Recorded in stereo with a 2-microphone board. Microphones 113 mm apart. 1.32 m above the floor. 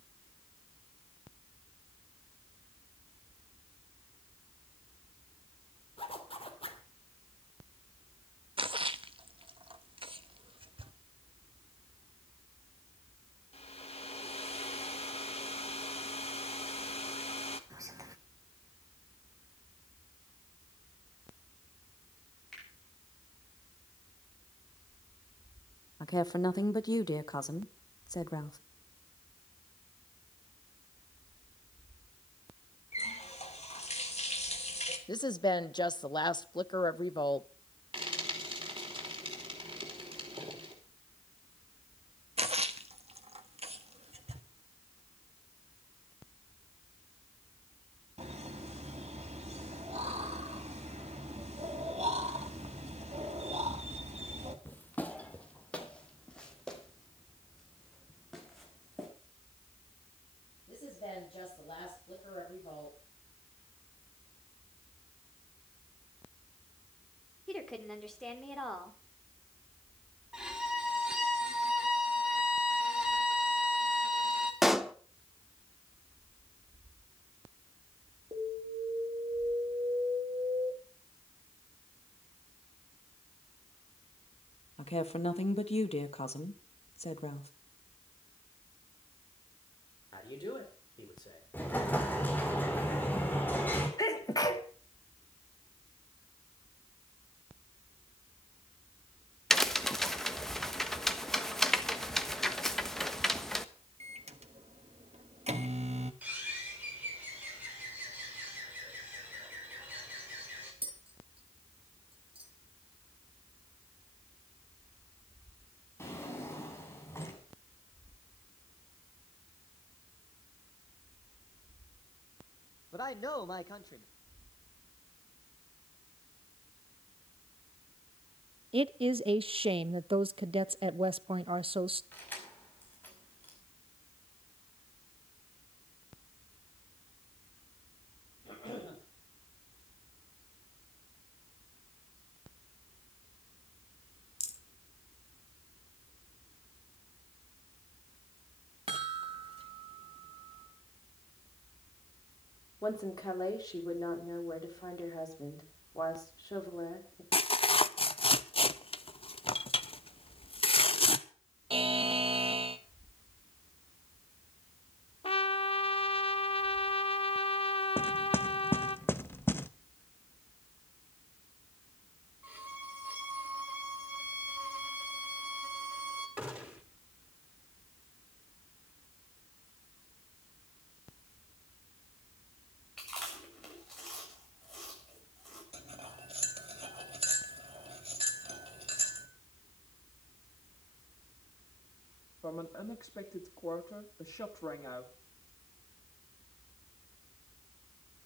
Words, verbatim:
I care for nothing but you, dear cousin, said Ralph. This has been just the last flicker of revolt. Just the last flicker of revolt. Peter couldn't understand me at all. I care for nothing but you, dear cousin, said Ralph. How do you do it? He would say. But I know my countrymen. It is a shame that those cadets at West Point are so... St Once in Calais, she would not know where to find her husband, whilst Chauvelin... From an unexpected quarter, a shot rang out.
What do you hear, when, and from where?
6.0 s a zipper: 55° left (ahead or behind), 3 m
8.6 s a splash: 55° right (ahead or behind), 0.9 m
13.5 s a hair dryer: 70° left (ahead or behind), 1.4 m
17.7 s whispering: 30° right (ahead or behind), 1.2 m
22.5 s a finger snap: 5° left (ahead or behind), 9.5 m
26.0 s a woman speaking: 35° left (ahead or behind), 1.1 m
32.9 s a running tap: 80° left, 2.5 m
35.1 s a woman speaking: 40° left (ahead or behind), 0.8 m
37.9 s frying: 50° right (ahead or behind), 5 m
42.4 s a splash: 65° right (ahead or behind), 1.5 m
48.2 s laughter: 75° right (ahead or behind), 3 m
54.6 s footsteps: 15° left (ahead or behind), 1.8 m; by 59.1 s centre (ahead or behind), 4.5 m
60.7 s a woman speaking: 50° left (ahead or behind), 7 m
67.5 s a woman speaking: 5° left (ahead or behind), 3.5 m
70.3 s a violin: 5° right (ahead or behind), 3 m
74.6 s a pop: centre (ahead or behind), 1.0 m
78.3 s an alarm: 50° right (ahead or behind), 4.5 m
84.8 s a woman speaking: 70° left (ahead or behind), 1.8 m
90.1 s a man speaking: 40° left (ahead or behind), 5 m
91.5 s an explosion: 15° left (ahead or behind), 4.5 m
94.0 s a sneeze: 35° left (ahead or behind), 2.5 m
99.5 s a crack: 5° left (ahead or behind), 1.3 m
104.0 s a microwave: 80° right, 1.4 m
106.2 s a bird: 15° right (ahead or behind), 6 m
110.8 s tapping: 50° right (ahead or behind), 5.5 m
116.0 s a drawer: 25° left (ahead or behind), 4 m
122.9 s a man speaking: 35° left (ahead or behind), 1.1 m
128.7 s a woman speaking: 55° right (ahead or behind), 0.5 m
132.1 s keys jangling: 15° left (ahead or behind), 5.5 m
138.4 s a cough: 40° left (ahead or behind), 6 m
144.4 s a rattle: 75° left (ahead or behind), 1.3 m
148.9 s a chime: 50° right (ahead or behind), 3 m
152.8 s a woman speaking: 35° left (ahead or behind), 4 m
157.3 s tearing paper: 55° left (ahead or behind), 0.6 m
161.7 s a buzzer: 55° right (ahead or behind), 1.0 m
165.2 s a trumpet: 60° left (ahead or behind), 0.7 m
168.0 s knocking: 20° left (ahead or behind), 0.6 m
172.4 s a violin: 15° right (ahead or behind), 3 m
176.4 s a gunshot: 10° right (ahead or behind), 3 m
183.0 s chewing: 5° left (ahead or behind), 7.5 m
185.7 s cutlery clinking: 60° right (ahead or behind), 3.5 m
192.4 s a woman speaking: 30° left (ahead or behind), 2 m